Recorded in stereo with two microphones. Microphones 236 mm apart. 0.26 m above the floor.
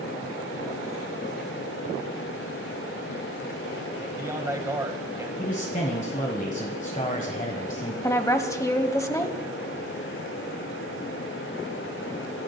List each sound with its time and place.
4.0 s a man speaking: 15° right (ahead or behind), 1.4 m
5.4 s a man speaking: 35° left (ahead or behind), 1.4 m
8.0 s a woman speaking: 15° left (ahead or behind), 1.2 m